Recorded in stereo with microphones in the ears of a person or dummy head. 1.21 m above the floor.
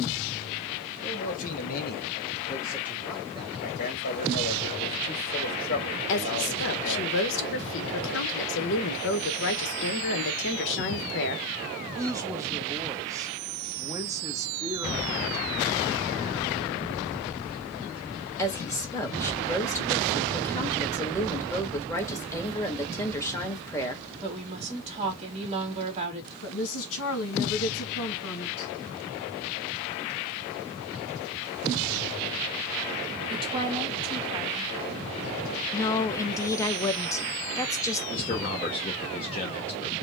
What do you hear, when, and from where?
1.0 s a man speaking: 35° left (ahead or behind), 1.4 m; by 3.5 s 5° right (ahead or behind), 1.6 m
3.6 s a man speaking: 55° left (ahead or behind), 1.9 m
6.1 s a woman speaking: 65° left (ahead or behind), 1.2 m
11.9 s a woman speaking: 20° right (ahead or behind), 1.0 m
18.4 s a woman speaking: 15° left (ahead or behind), 1.6 m
24.2 s a woman speaking: 35° right (ahead or behind), 2 m
26.4 s a woman speaking: 70° left (ahead or behind), 1.5 m
33.3 s a woman speaking: 30° right (ahead or behind), 1.3 m
35.7 s a woman speaking: 15° left (ahead or behind), 0.7 m
38.1 s a man speaking: 30° left (ahead or behind), 1.2 m